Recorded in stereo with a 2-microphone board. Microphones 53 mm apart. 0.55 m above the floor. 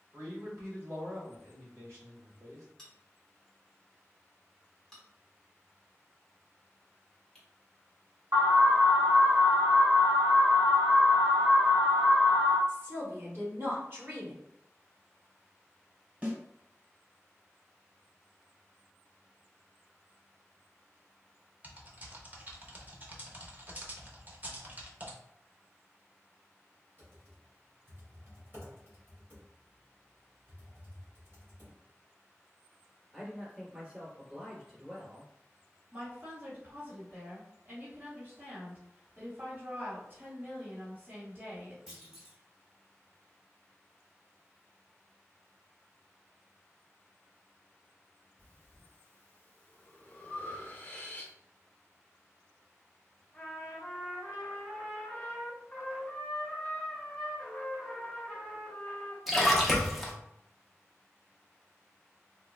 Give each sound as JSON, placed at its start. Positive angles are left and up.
{"t": 0.1, "sound": "a man speaking", "side_deg": -55, "distance_m": 1.3}
{"t": 2.8, "sound": "a bell", "side_deg": 5, "distance_m": 1.1}
{"t": 8.3, "sound": "an alarm", "side_deg": -55, "distance_m": 1.3}
{"t": 12.7, "sound": "a woman speaking", "side_deg": -45, "distance_m": 1.7}
{"t": 16.2, "sound": "a snare drum", "side_deg": -30, "distance_m": 0.9}
{"t": 21.6, "sound": "typing on a keyboard", "side_deg": -30, "distance_m": 0.6}
{"t": 27.0, "sound": "typing on a keyboard", "side_deg": -40, "distance_m": 1.8}
{"t": 33.1, "sound": "a man speaking", "side_deg": -15, "distance_m": 1.4}
{"t": 35.9, "sound": "a woman speaking", "side_deg": -35, "distance_m": 1.4}
{"t": 41.9, "sound": "a clunk", "side_deg": -15, "distance_m": 1.4}
{"t": 48.4, "sound": "breathing", "side_deg": 30, "distance_m": 0.6}
{"t": 53.3, "sound": "a trumpet", "side_deg": 15, "distance_m": 1.1}
{"t": 59.3, "sound": "a splash", "side_deg": 0, "distance_m": 0.6}